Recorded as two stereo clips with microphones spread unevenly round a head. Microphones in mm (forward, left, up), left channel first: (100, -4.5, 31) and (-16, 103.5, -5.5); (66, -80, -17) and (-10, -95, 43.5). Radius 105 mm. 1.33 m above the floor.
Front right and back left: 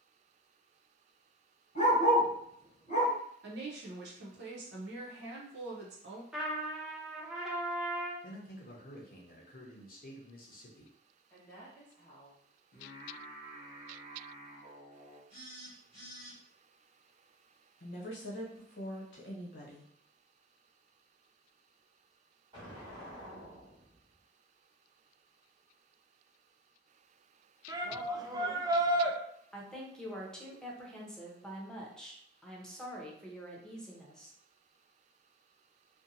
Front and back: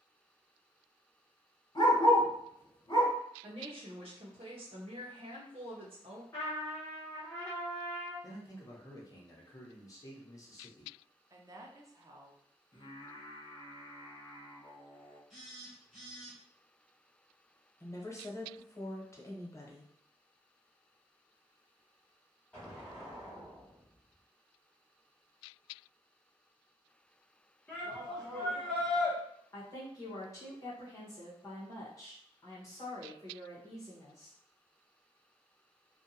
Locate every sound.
1.8 s a dog barking: 45° right, 1.4 m
3.4 s a woman speaking: 160° left, 0.7 m
6.3 s a trumpet: 55° left, 0.8 m
8.2 s a man speaking: 5° right, 0.7 m
11.3 s a woman speaking: 120° right, 0.5 m
12.7 s singing: 15° right, 0.9 m
15.3 s a phone buzzing: 160° right, 1.2 m
17.8 s a woman speaking: 40° right, 1.0 m
22.5 s an explosion: 160° right, 1.0 m
27.7 s a shout: 75° left, 0.7 m
29.5 s a woman speaking: 45° left, 0.9 m